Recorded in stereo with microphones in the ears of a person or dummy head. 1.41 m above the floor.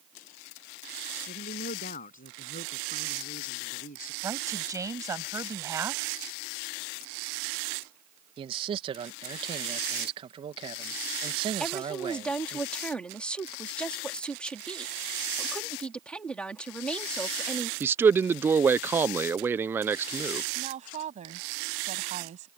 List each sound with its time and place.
1.3 s a man speaking: 45° left (ahead or behind)
4.2 s a woman speaking: 15° right (ahead or behind)
8.4 s a man speaking: 30° right (ahead or behind)
11.6 s a woman speaking: 5° left (ahead or behind)
17.8 s a man speaking: 10° right (ahead or behind)
20.6 s a woman speaking: 35° right (ahead or behind)